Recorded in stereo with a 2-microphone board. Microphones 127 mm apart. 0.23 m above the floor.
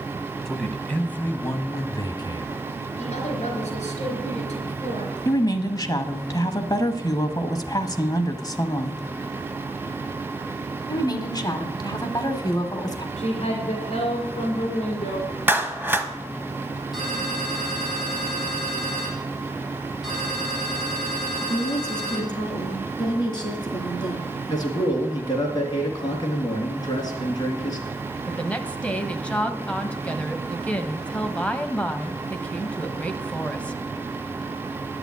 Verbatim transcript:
putting everyone where they came. The other roses stood rooted to the floor. He remained in shadow to have a better view of what was passing under the sunlight. He remained in shadow to have a better view of what was passing. She had beheld from her window. As a rule, he got up at eight o'clock in the morning, dressed and drank his tea. But the next day they jogged on together again, till by and by they came to a great forest.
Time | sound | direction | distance
0.5 | a man speaking | 5° left (ahead or behind) | 1.3 m
3.0 | a woman speaking | 60° left (ahead or behind) | 4 m
5.2 | a woman speaking | 30° left (ahead or behind) | 1.2 m
10.9 | a woman speaking | 30° left (ahead or behind) | 1.3 m
13.2 | a woman speaking | 50° left (ahead or behind) | 2.5 m
15.5 | a clap | 15° right (ahead or behind) | 1.1 m
16.9 | a ringtone | centre (ahead or behind) | 6 m
21.5 | a woman speaking | 35° left (ahead or behind) | 3.5 m
24.5 | a man speaking | 30° left (ahead or behind) | 3.5 m
28.3 | a woman speaking | 10° left (ahead or behind) | 1.0 m